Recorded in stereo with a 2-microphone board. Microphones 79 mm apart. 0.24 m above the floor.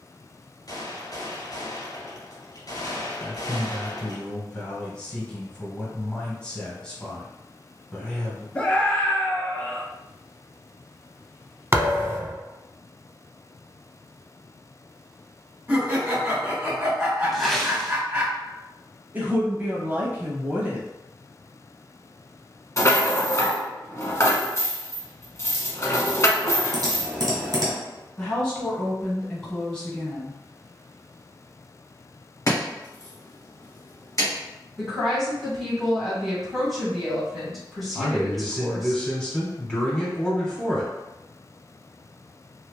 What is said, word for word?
I came back to the old valley seeking for what might satisfy, but I have... It wouldn't be unlike him, would it? The house door opened and closed again. The cries of the people at the approach of the elephant preceded its course. I'm ready to sin this instant, during it, or before it.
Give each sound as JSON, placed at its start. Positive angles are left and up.
{"t": 0.7, "sound": "a gunshot", "side_deg": 60, "distance_m": 1.6}
{"t": 3.2, "sound": "a man speaking", "side_deg": 15, "distance_m": 1.4}
{"t": 8.6, "sound": "a scream", "side_deg": 20, "distance_m": 1.0}
{"t": 11.7, "sound": "a thud", "side_deg": -30, "distance_m": 0.6}
{"t": 15.7, "sound": "laughter", "side_deg": -30, "distance_m": 1.3}
{"t": 17.3, "sound": "a whoosh", "side_deg": 0, "distance_m": 0.7}
{"t": 19.1, "sound": "a woman speaking", "side_deg": -20, "distance_m": 1.1}
{"t": 22.8, "sound": "a rattle", "side_deg": 40, "distance_m": 0.8}
{"t": 26.7, "sound": "typing on a keyboard", "side_deg": -50, "distance_m": 1.7}
{"t": 28.2, "sound": "a woman speaking", "side_deg": 15, "distance_m": 1.3}
{"t": 32.5, "sound": "chopping", "side_deg": 40, "distance_m": 1.8}
{"t": 34.8, "sound": "a woman speaking", "side_deg": 0, "distance_m": 1.8}
{"t": 38.0, "sound": "a man speaking", "side_deg": 15, "distance_m": 1.1}